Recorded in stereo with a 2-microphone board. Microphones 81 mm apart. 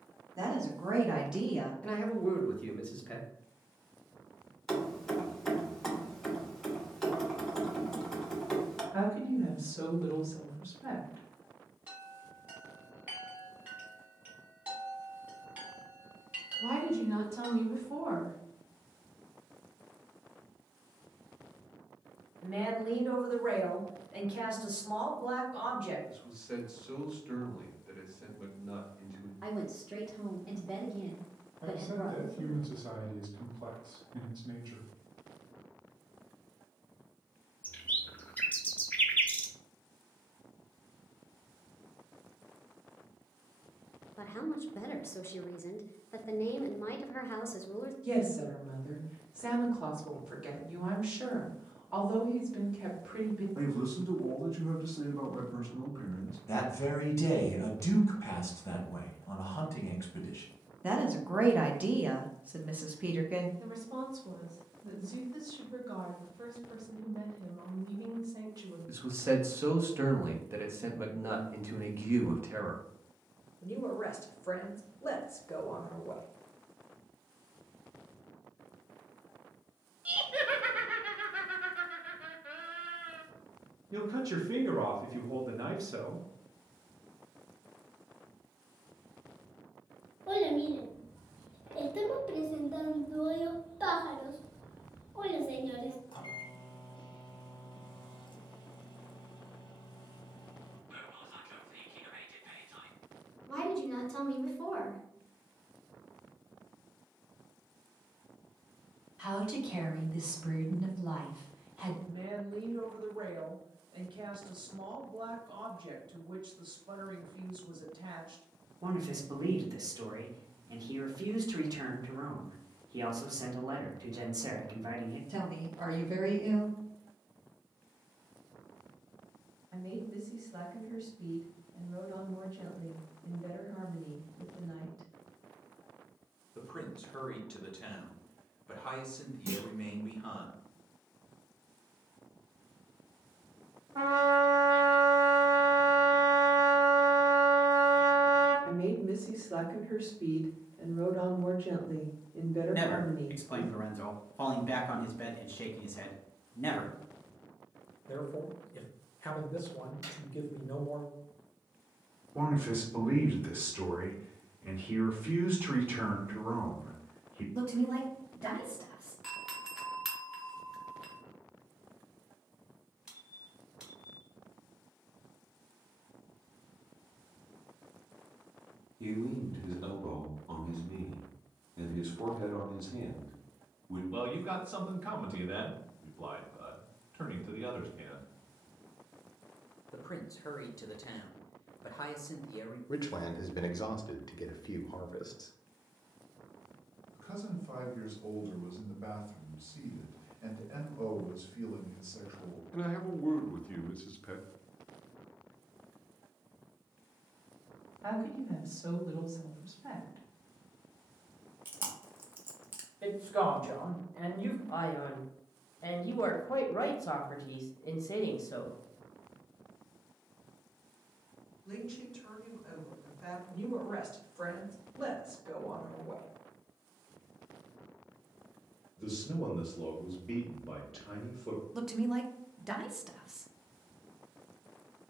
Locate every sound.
0.4 s a woman speaking: 50° right (ahead or behind), 1.1 m; by 1.7 s 20° left (ahead or behind), 0.5 m
1.8 s a man speaking: 15° left (ahead or behind), 0.9 m
4.7 s keys jangling: 5° left (ahead or behind), 0.8 m
8.9 s a woman speaking: 35° right (ahead or behind), 1.7 m
11.9 s a chime: 15° right (ahead or behind), 1.2 m
16.6 s a woman speaking: 35° right (ahead or behind), 2 m
22.4 s a woman speaking: 15° right (ahead or behind), 1.8 m
26.1 s a man speaking: 10° right (ahead or behind), 1.3 m
29.4 s a woman speaking: 5° right (ahead or behind), 0.7 m
31.6 s a man speaking: 70° right (ahead or behind), 1.1 m
37.6 s a bird: 20° left (ahead or behind), 0.5 m
44.2 s a woman speaking: 30° left (ahead or behind), 0.5 m
48.0 s a woman speaking: 10° right (ahead or behind), 1.5 m
53.5 s a man speaking: 45° right (ahead or behind), 1.6 m
56.5 s a man speaking: 40° left (ahead or behind), 1.0 m
60.8 s a woman speaking: 20° right (ahead or behind), 0.6 m
63.6 s a woman speaking: 55° right (ahead or behind), 1.2 m
68.9 s a man speaking: 30° right (ahead or behind), 0.6 m
73.6 s a woman speaking: 35° left (ahead or behind), 0.8 m
80.0 s laughter: 20° right (ahead or behind), 0.6 m
83.9 s a man speaking: 45° right (ahead or behind), 0.7 m
90.3 s a child speaking: 15° right (ahead or behind), 1.5 m
96.1 s a microwave: 75° left (ahead or behind), 0.7 m
100.9 s whispering: 20° right (ahead or behind), 1.5 m
103.5 s a woman speaking: 5° left (ahead or behind), 1.8 m
109.2 s a woman speaking: 15° right (ahead or behind), 1.8 m
112.0 s a woman speaking: 75° right (ahead or behind), 1.0 m
118.8 s a man speaking: 55° right (ahead or behind), 0.9 m
125.3 s a woman speaking: 40° right (ahead or behind), 0.9 m
129.7 s a woman speaking: 50° right (ahead or behind), 1.5 m
136.6 s a man speaking: 10° left (ahead or behind), 1.0 m
139.5 s a clunk: 40° right (ahead or behind), 0.6 m
143.9 s a trumpet: 60° right (ahead or behind), 1.3 m
148.7 s a woman speaking: 25° right (ahead or behind), 1.5 m
152.7 s a man speaking: 25° left (ahead or behind), 0.9 m
158.1 s a man speaking: 30° left (ahead or behind), 0.9 m
160.0 s a gunshot: 40° right (ahead or behind), 2 m
162.3 s a man speaking: 25° right (ahead or behind), 1.7 m
167.5 s a woman speaking: 25° right (ahead or behind), 1.4 m
169.2 s a doorbell: centre (ahead or behind), 0.8 m
173.1 s a squeak: 10° right (ahead or behind), 1.6 m
179.0 s a man speaking: 50° right (ahead or behind), 0.9 m
184.1 s a man speaking: 20° right (ahead or behind), 1.5 m
189.9 s a man speaking: 45° left (ahead or behind), 0.6 m
192.9 s a man speaking: 55° left (ahead or behind), 0.5 m
197.1 s a man speaking: 30° right (ahead or behind), 1.2 m
202.7 s a man speaking: 15° left (ahead or behind), 0.5 m
208.0 s a woman speaking: 40° right (ahead or behind), 1.4 m
211.7 s chewing: 25° right (ahead or behind), 0.7 m
213.0 s a man speaking: 15° right (ahead or behind), 1.4 m
214.7 s a man speaking: 40° left (ahead or behind), 0.7 m
221.7 s a woman speaking: centre (ahead or behind), 1.8 m
223.5 s a woman speaking: 15° right (ahead or behind), 1.7 m
229.0 s a man speaking: centre (ahead or behind), 1.2 m
231.7 s a woman speaking: 5° right (ahead or behind), 0.6 m